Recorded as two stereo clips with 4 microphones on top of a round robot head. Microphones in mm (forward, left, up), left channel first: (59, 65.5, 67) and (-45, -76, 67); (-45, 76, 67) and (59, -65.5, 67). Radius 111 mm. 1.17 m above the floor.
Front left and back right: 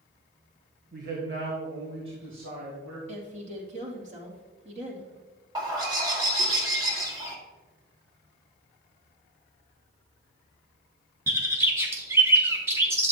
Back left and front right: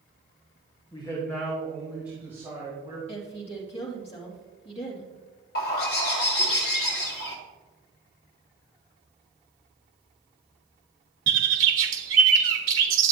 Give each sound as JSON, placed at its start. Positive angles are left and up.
{"t": 0.9, "sound": "a man speaking", "azimuth_deg": -165, "distance_m": 1.6}
{"t": 3.1, "sound": "a woman speaking", "azimuth_deg": -175, "distance_m": 2.5}
{"t": 5.5, "sound": "a bird", "azimuth_deg": 160, "distance_m": 2.0}
{"t": 11.3, "sound": "a bird", "azimuth_deg": -50, "distance_m": 1.3}